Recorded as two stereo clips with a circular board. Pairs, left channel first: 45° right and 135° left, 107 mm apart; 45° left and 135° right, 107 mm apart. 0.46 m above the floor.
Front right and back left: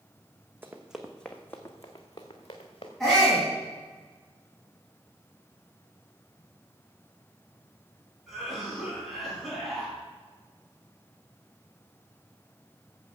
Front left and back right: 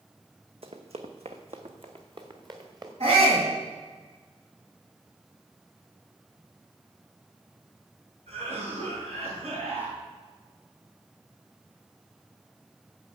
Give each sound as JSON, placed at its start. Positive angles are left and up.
{"t": 0.6, "sound": "running footsteps", "azimuth_deg": -155, "distance_m": 1.3}
{"t": 3.0, "sound": "a shout", "azimuth_deg": -135, "distance_m": 4.0}
{"t": 8.3, "sound": "a cough", "azimuth_deg": -135, "distance_m": 4.5}